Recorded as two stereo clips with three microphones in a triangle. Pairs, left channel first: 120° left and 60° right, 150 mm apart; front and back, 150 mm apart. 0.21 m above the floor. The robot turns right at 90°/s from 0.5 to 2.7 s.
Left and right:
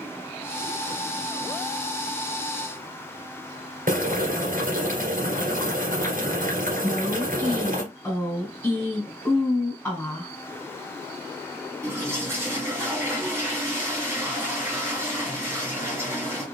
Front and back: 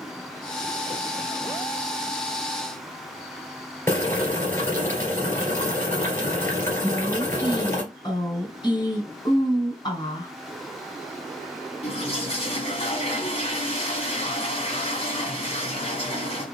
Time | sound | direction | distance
3.9 | boiling | 70° right | 2.5 m
6.8 | a woman speaking | 40° left | 1.6 m
11.8 | a toilet flushing | 5° left | 1.8 m